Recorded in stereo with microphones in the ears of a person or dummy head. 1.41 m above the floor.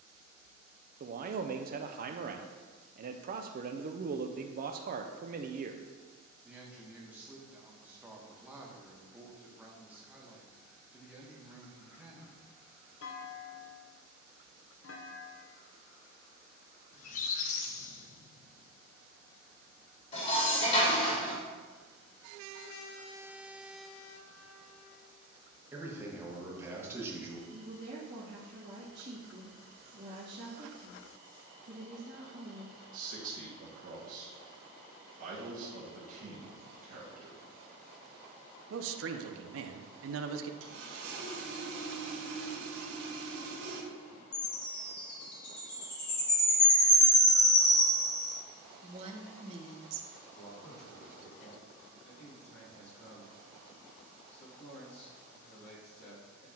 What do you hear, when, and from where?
1.0 s a man speaking: 50° right (ahead or behind), 0.6 m
6.4 s a man speaking: 10° right (ahead or behind), 1.2 m
13.0 s a clunk: 65° left (ahead or behind), 0.6 m
16.9 s a squeak: 50° left (ahead or behind), 0.5 m
20.1 s dishes clattering: 40° left (ahead or behind), 2.5 m
25.7 s a man speaking: 15° right (ahead or behind), 1.5 m
27.5 s a woman speaking: 60° right (ahead or behind), 1.5 m
32.9 s a man speaking: 50° right (ahead or behind), 1.4 m
38.7 s a man speaking: 75° right (ahead or behind), 0.7 m
40.6 s sawing: 75° right (ahead or behind), 1.7 m
44.3 s a chime: 70° left (ahead or behind), 2.5 m
48.8 s a woman speaking: 30° right (ahead or behind), 1.3 m
50.4 s a man speaking: 60° left (ahead or behind), 2.5 m
52.0 s a man speaking: 65° left (ahead or behind), 2.5 m